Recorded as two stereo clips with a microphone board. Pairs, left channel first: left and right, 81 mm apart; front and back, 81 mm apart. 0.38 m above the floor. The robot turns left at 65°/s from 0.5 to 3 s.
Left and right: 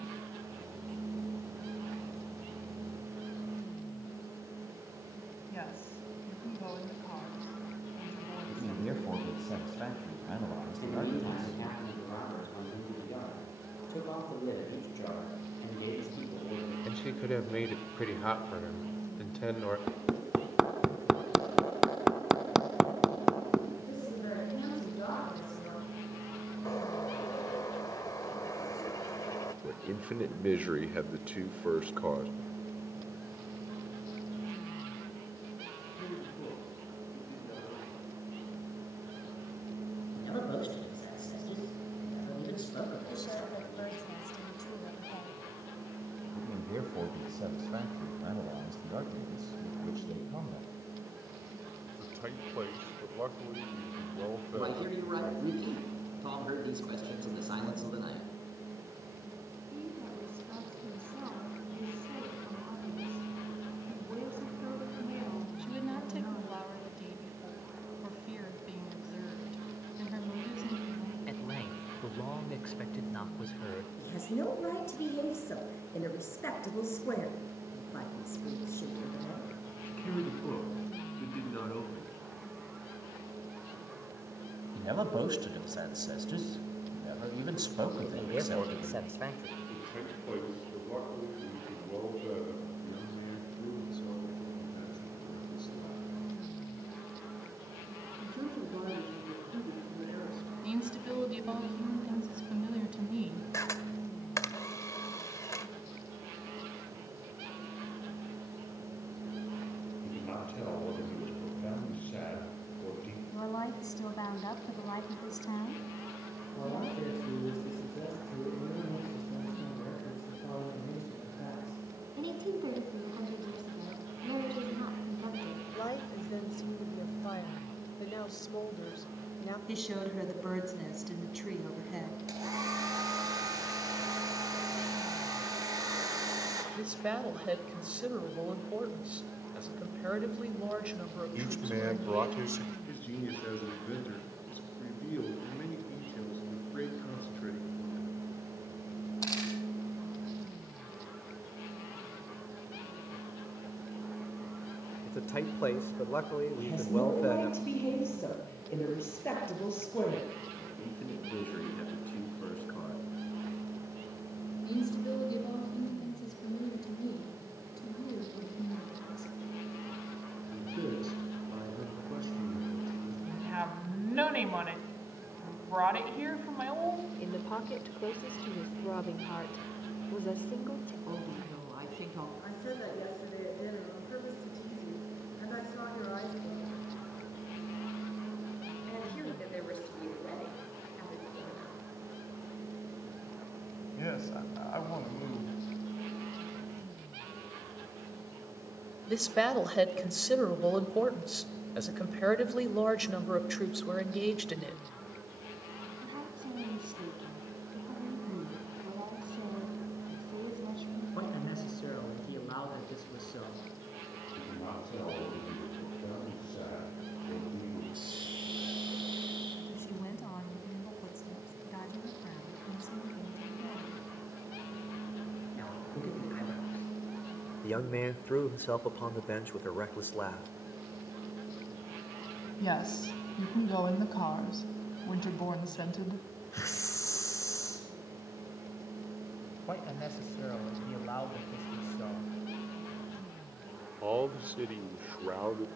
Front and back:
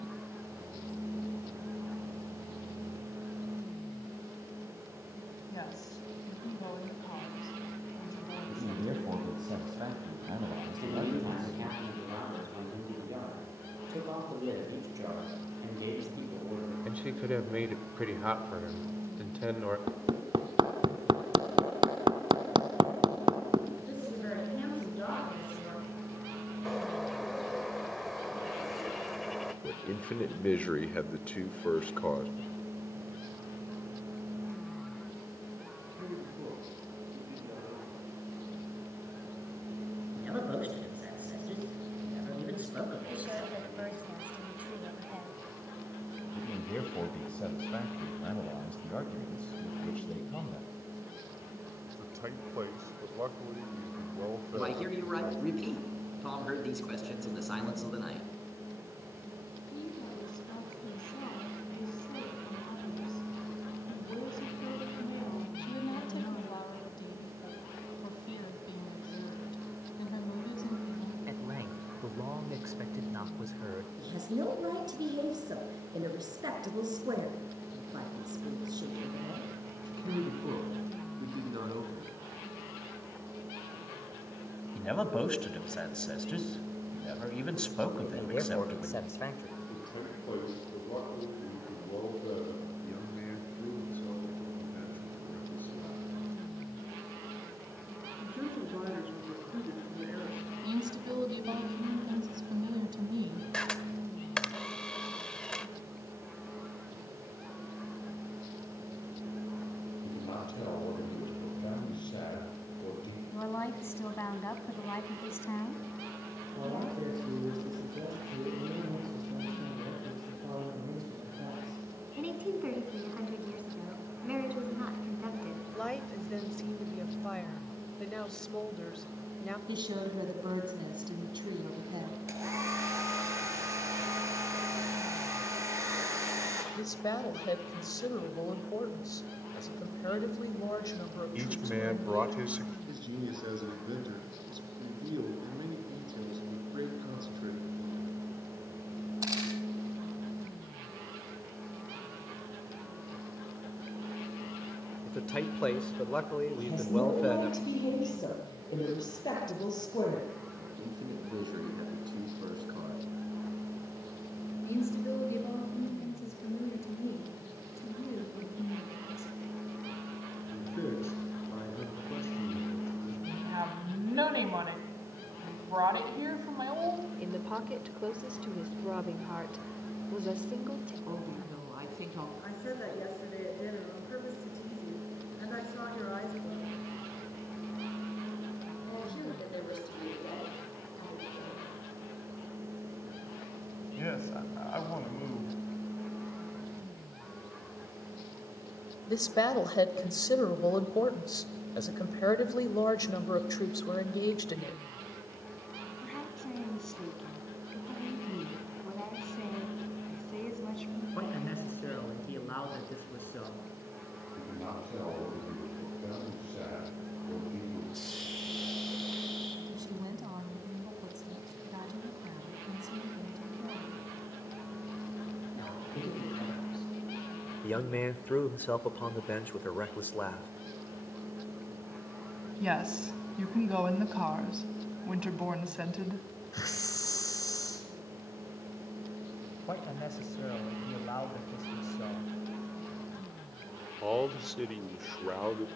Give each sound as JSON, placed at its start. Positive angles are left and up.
{"t": 5.5, "sound": "a woman speaking", "azimuth_deg": 30, "distance_m": 3.0}
{"t": 8.5, "sound": "a man speaking", "azimuth_deg": 175, "distance_m": 2.5}
{"t": 10.8, "sound": "a man speaking", "azimuth_deg": 135, "distance_m": 9.5}
{"t": 16.9, "sound": "a man speaking", "azimuth_deg": 150, "distance_m": 1.2}
{"t": 19.9, "sound": "hammering", "azimuth_deg": -175, "distance_m": 1.2}
{"t": 23.9, "sound": "a woman speaking", "azimuth_deg": 65, "distance_m": 6.0}
{"t": 26.6, "sound": "a bird", "azimuth_deg": 90, "distance_m": 1.2}
{"t": 29.6, "sound": "a man speaking", "azimuth_deg": -45, "distance_m": 0.8}
{"t": 35.8, "sound": "a man speaking", "azimuth_deg": 130, "distance_m": 8.5}
{"t": 40.1, "sound": "a man speaking", "azimuth_deg": 110, "distance_m": 6.5}
{"t": 43.1, "sound": "a woman speaking", "azimuth_deg": 110, "distance_m": 2.5}
{"t": 46.4, "sound": "a man speaking", "azimuth_deg": -75, "distance_m": 1.7}
{"t": 51.9, "sound": "a man speaking", "azimuth_deg": -140, "distance_m": 1.3}
{"t": 54.5, "sound": "a man speaking", "azimuth_deg": -90, "distance_m": 4.5}
{"t": 59.7, "sound": "a woman speaking", "azimuth_deg": -30, "distance_m": 4.0}
{"t": 65.6, "sound": "a woman speaking", "azimuth_deg": -10, "distance_m": 2.5}
{"t": 71.3, "sound": "a man speaking", "azimuth_deg": 155, "distance_m": 1.0}
{"t": 74.0, "sound": "a woman speaking", "azimuth_deg": 145, "distance_m": 5.0}
{"t": 79.8, "sound": "a man speaking", "azimuth_deg": 160, "distance_m": 4.5}
{"t": 84.8, "sound": "a man speaking", "azimuth_deg": -80, "distance_m": 2.5}
{"t": 88.0, "sound": "a man speaking", "azimuth_deg": -40, "distance_m": 1.4}
{"t": 89.6, "sound": "a man speaking", "azimuth_deg": -15, "distance_m": 9.5}
{"t": 92.8, "sound": "a man speaking", "azimuth_deg": 65, "distance_m": 5.0}
{"t": 98.2, "sound": "a woman speaking", "azimuth_deg": -110, "distance_m": 6.0}
{"t": 100.6, "sound": "a woman speaking", "azimuth_deg": -165, "distance_m": 3.0}
{"t": 103.5, "sound": "a camera shutter", "azimuth_deg": 75, "distance_m": 1.5}
{"t": 110.0, "sound": "a man speaking", "azimuth_deg": 20, "distance_m": 9.0}
{"t": 113.3, "sound": "a woman speaking", "azimuth_deg": 55, "distance_m": 2.5}
{"t": 116.5, "sound": "a man speaking", "azimuth_deg": 140, "distance_m": 6.5}
{"t": 122.2, "sound": "a woman speaking", "azimuth_deg": -110, "distance_m": 3.5}
{"t": 125.7, "sound": "a woman speaking", "azimuth_deg": 80, "distance_m": 1.4}
{"t": 129.7, "sound": "a woman speaking", "azimuth_deg": -175, "distance_m": 3.5}
{"t": 132.3, "sound": "a hair dryer", "azimuth_deg": -130, "distance_m": 5.5}
{"t": 136.7, "sound": "a woman speaking", "azimuth_deg": -20, "distance_m": 2.0}
{"t": 141.3, "sound": "a man speaking", "azimuth_deg": -115, "distance_m": 1.6}
{"t": 142.9, "sound": "a man speaking", "azimuth_deg": 155, "distance_m": 5.0}
{"t": 149.2, "sound": "a camera shutter", "azimuth_deg": 135, "distance_m": 6.0}
{"t": 155.1, "sound": "a man speaking", "azimuth_deg": 65, "distance_m": 1.0}
{"t": 156.5, "sound": "a woman speaking", "azimuth_deg": 30, "distance_m": 8.0}
{"t": 160.6, "sound": "a man speaking", "azimuth_deg": 160, "distance_m": 4.0}
{"t": 164.6, "sound": "a woman speaking", "azimuth_deg": 55, "distance_m": 7.0}
{"t": 170.5, "sound": "a man speaking", "azimuth_deg": -55, "distance_m": 6.0}
{"t": 173.3, "sound": "a woman speaking", "azimuth_deg": -155, "distance_m": 3.0}
{"t": 177.2, "sound": "a woman speaking", "azimuth_deg": 125, "distance_m": 1.3}
{"t": 181.1, "sound": "a woman speaking", "azimuth_deg": -135, "distance_m": 4.0}
{"t": 182.4, "sound": "a woman speaking", "azimuth_deg": 55, "distance_m": 6.0}
{"t": 188.9, "sound": "a woman speaking", "azimuth_deg": 15, "distance_m": 7.0}
{"t": 194.0, "sound": "a man speaking", "azimuth_deg": 50, "distance_m": 2.5}
{"t": 199.1, "sound": "a woman speaking", "azimuth_deg": -5, "distance_m": 1.5}
{"t": 206.0, "sound": "a woman speaking", "azimuth_deg": -85, "distance_m": 3.0}
{"t": 211.2, "sound": "a man speaking", "azimuth_deg": 60, "distance_m": 4.0}
{"t": 214.4, "sound": "a man speaking", "azimuth_deg": 100, "distance_m": 8.0}
{"t": 217.9, "sound": "a hiss", "azimuth_deg": -85, "distance_m": 4.5}
{"t": 219.7, "sound": "a woman speaking", "azimuth_deg": 145, "distance_m": 3.0}
{"t": 225.5, "sound": "a man speaking", "azimuth_deg": 25, "distance_m": 8.0}
{"t": 227.6, "sound": "a man speaking", "azimuth_deg": 50, "distance_m": 1.1}
{"t": 232.6, "sound": "a woman speaking", "azimuth_deg": 100, "distance_m": 2.0}
{"t": 236.5, "sound": "a hiss", "azimuth_deg": 40, "distance_m": 4.0}
{"t": 239.7, "sound": "a man speaking", "azimuth_deg": 40, "distance_m": 1.5}
{"t": 244.0, "sound": "a man speaking", "azimuth_deg": -100, "distance_m": 0.8}